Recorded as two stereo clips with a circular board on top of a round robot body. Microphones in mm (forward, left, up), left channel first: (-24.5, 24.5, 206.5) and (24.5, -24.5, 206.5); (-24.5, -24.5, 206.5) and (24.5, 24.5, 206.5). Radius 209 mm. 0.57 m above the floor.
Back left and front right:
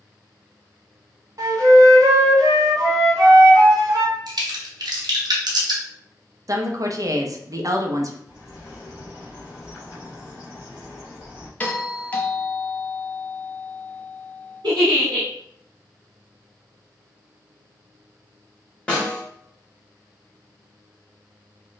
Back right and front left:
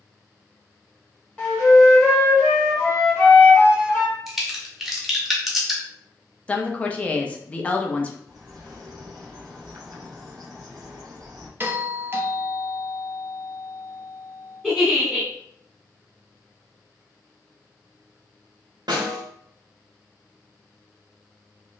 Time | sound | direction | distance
1.4 | a flute | 70° right | 2 m
4.3 | a crack | 45° right | 1.1 m
6.5 | a woman speaking | 70° right | 0.9 m
8.3 | a bird | 80° left | 1.7 m
11.6 | a doorbell | 80° left | 1.2 m
14.6 | a giggle | 50° right | 1.0 m
18.9 | a snare drum | 60° left | 1.2 m